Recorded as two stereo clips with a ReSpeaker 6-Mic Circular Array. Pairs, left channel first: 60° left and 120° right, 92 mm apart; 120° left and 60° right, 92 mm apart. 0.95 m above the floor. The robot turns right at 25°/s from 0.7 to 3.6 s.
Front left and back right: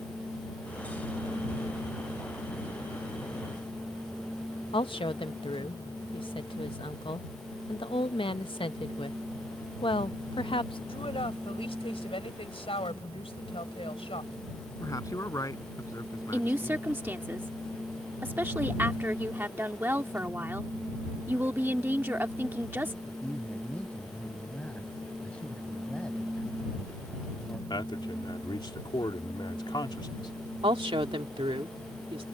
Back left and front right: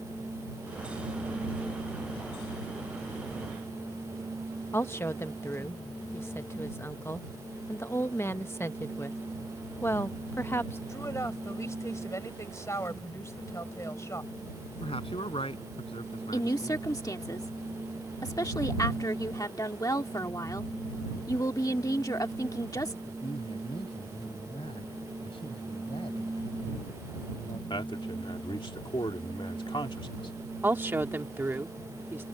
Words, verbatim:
"I'll show them through," he said to his uncle, and the old man assented with, "Well, perhaps—" True enough, the least taste of anything sour produced the telltale shock. "Perhaps you are right," observed his majesty. "In new circumstances, especially after you have done well for a while, you will be in danger of thinking just... Atherton had reached a chord in the man's consciousness. "I'll show them through,"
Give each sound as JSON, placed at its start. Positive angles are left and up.
{"t": 4.7, "sound": "a woman speaking", "azimuth_deg": 60}
{"t": 10.9, "sound": "a woman speaking", "azimuth_deg": 65}
{"t": 14.8, "sound": "a man speaking", "azimuth_deg": 110}
{"t": 16.3, "sound": "a woman speaking", "azimuth_deg": 170}
{"t": 23.1, "sound": "a man speaking", "azimuth_deg": 135}
{"t": 27.7, "sound": "a man speaking", "azimuth_deg": 95}
{"t": 30.6, "sound": "a woman speaking", "azimuth_deg": -125}